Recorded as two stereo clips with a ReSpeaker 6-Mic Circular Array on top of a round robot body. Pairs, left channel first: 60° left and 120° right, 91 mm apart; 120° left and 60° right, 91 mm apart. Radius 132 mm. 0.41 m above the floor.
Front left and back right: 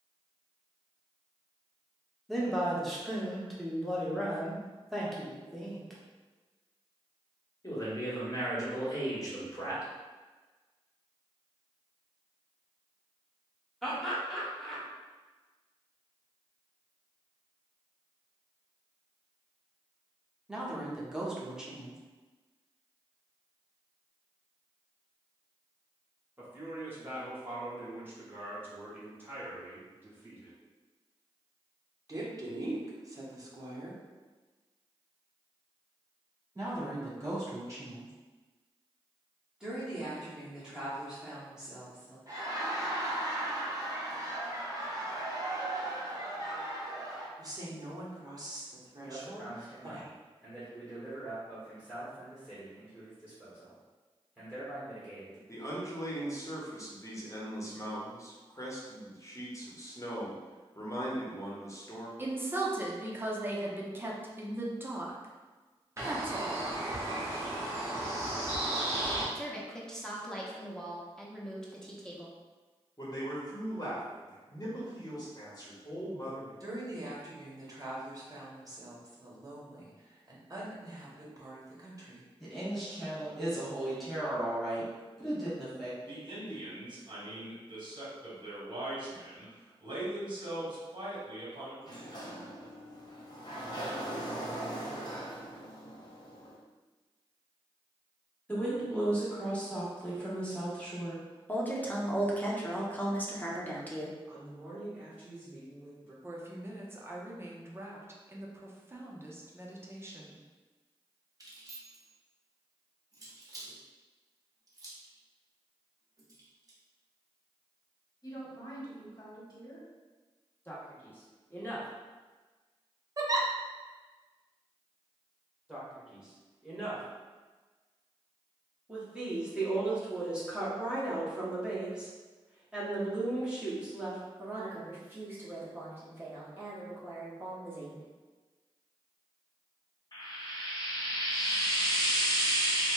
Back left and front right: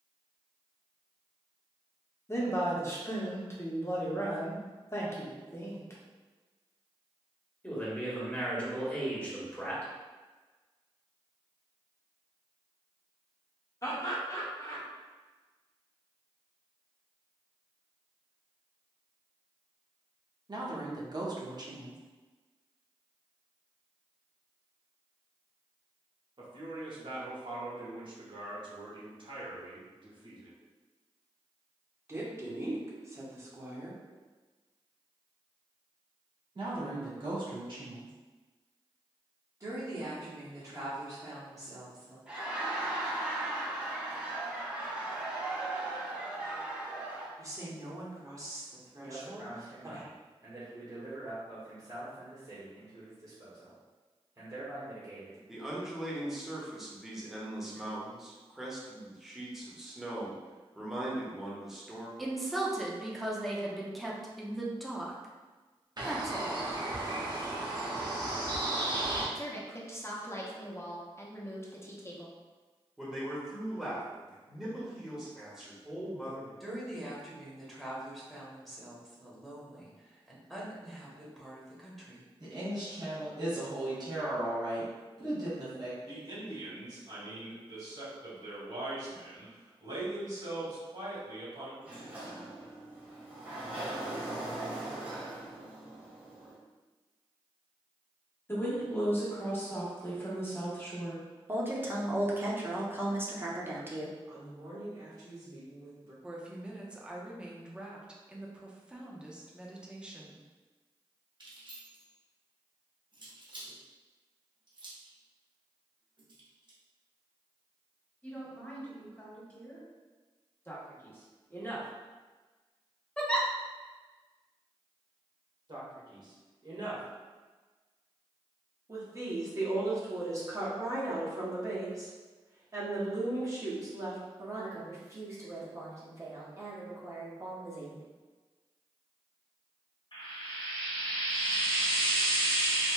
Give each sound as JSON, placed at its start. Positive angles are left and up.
{"t": 2.3, "sound": "a man speaking", "azimuth_deg": 145, "distance_m": 1.1}
{"t": 7.6, "sound": "a man speaking", "azimuth_deg": 55, "distance_m": 1.5}
{"t": 13.8, "sound": "laughter", "azimuth_deg": 145, "distance_m": 1.3}
{"t": 20.5, "sound": "a woman speaking", "azimuth_deg": -40, "distance_m": 1.0}
{"t": 26.4, "sound": "a man speaking", "azimuth_deg": -55, "distance_m": 1.5}
{"t": 32.1, "sound": "a woman speaking", "azimuth_deg": -105, "distance_m": 1.2}
{"t": 36.5, "sound": "a woman speaking", "azimuth_deg": -70, "distance_m": 1.9}
{"t": 39.6, "sound": "a woman speaking", "azimuth_deg": -40, "distance_m": 1.3}
{"t": 42.3, "sound": "laughter", "azimuth_deg": -130, "distance_m": 1.5}
{"t": 47.4, "sound": "a woman speaking", "azimuth_deg": -95, "distance_m": 1.3}
{"t": 49.0, "sound": "a man speaking", "azimuth_deg": -40, "distance_m": 1.4}
{"t": 55.5, "sound": "a man speaking", "azimuth_deg": 25, "distance_m": 1.1}
{"t": 62.2, "sound": "a woman speaking", "azimuth_deg": -155, "distance_m": 0.8}
{"t": 66.0, "sound": "a bird", "azimuth_deg": -70, "distance_m": 1.4}
{"t": 69.3, "sound": "a woman speaking", "azimuth_deg": 140, "distance_m": 0.9}
{"t": 73.0, "sound": "a man speaking", "azimuth_deg": 30, "distance_m": 1.2}
{"t": 76.6, "sound": "a woman speaking", "azimuth_deg": -150, "distance_m": 1.0}
{"t": 82.4, "sound": "a woman speaking", "azimuth_deg": -30, "distance_m": 1.5}
{"t": 86.0, "sound": "a man speaking", "azimuth_deg": -90, "distance_m": 2.0}
{"t": 91.8, "sound": "a sliding door", "azimuth_deg": 15, "distance_m": 0.9}
{"t": 98.5, "sound": "a woman speaking", "azimuth_deg": 115, "distance_m": 1.4}
{"t": 101.5, "sound": "a woman speaking", "azimuth_deg": -5, "distance_m": 1.0}
{"t": 104.3, "sound": "a woman speaking", "azimuth_deg": -55, "distance_m": 1.8}
{"t": 106.2, "sound": "a woman speaking", "azimuth_deg": -130, "distance_m": 0.8}
{"t": 111.4, "sound": "keys jangling", "azimuth_deg": -75, "distance_m": 1.1}
{"t": 118.2, "sound": "a woman speaking", "azimuth_deg": 60, "distance_m": 1.7}
{"t": 120.7, "sound": "a man speaking", "azimuth_deg": 95, "distance_m": 1.3}
{"t": 123.2, "sound": "a giggle", "azimuth_deg": -165, "distance_m": 0.6}
{"t": 125.7, "sound": "a man speaking", "azimuth_deg": -40, "distance_m": 1.5}
{"t": 128.9, "sound": "a woman speaking", "azimuth_deg": -45, "distance_m": 1.4}
{"t": 134.4, "sound": "a woman speaking", "azimuth_deg": -75, "distance_m": 1.4}
{"t": 140.1, "sound": "frying", "azimuth_deg": 100, "distance_m": 1.1}